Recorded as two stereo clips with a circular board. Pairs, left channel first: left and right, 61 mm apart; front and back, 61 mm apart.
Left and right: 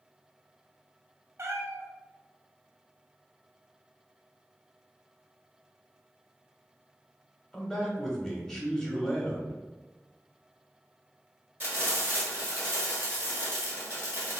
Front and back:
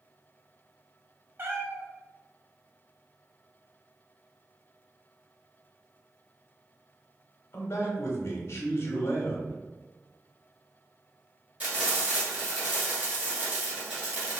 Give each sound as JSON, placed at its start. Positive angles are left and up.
{"t": 1.4, "sound": "a cat meowing", "azimuth_deg": -130, "distance_m": 0.6}
{"t": 7.5, "sound": "a man speaking", "azimuth_deg": 15, "distance_m": 1.0}
{"t": 11.6, "sound": "frying", "azimuth_deg": -130, "distance_m": 1.9}